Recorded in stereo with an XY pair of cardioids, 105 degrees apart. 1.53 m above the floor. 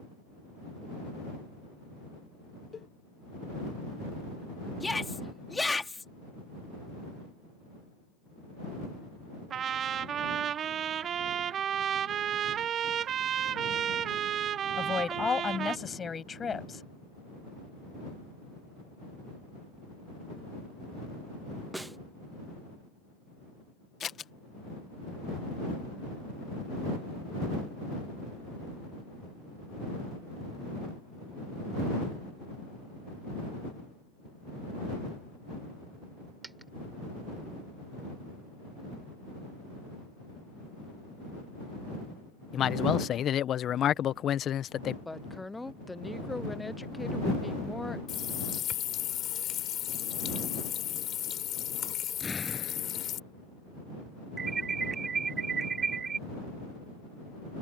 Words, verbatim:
Yes! Yes! Avoid all unnecessary trips. You might as well say that it was a remarkable coincidence that they... But, Colonel, the Negro, when educated, would be more...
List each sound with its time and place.
2.7 s a cowbell: 40° left
4.8 s a shout: 15° left
9.5 s a trumpet: 60° right
14.8 s a woman speaking: 35° left
21.7 s a snare drum: 10° right
24.0 s scissors: 50° left
36.4 s a dropped coin: 15° right
42.5 s a man speaking: 60° left
45.0 s a woman speaking: 10° left
48.1 s a running tap: 70° left
52.2 s an explosion: 20° left
54.4 s an alarm: 35° right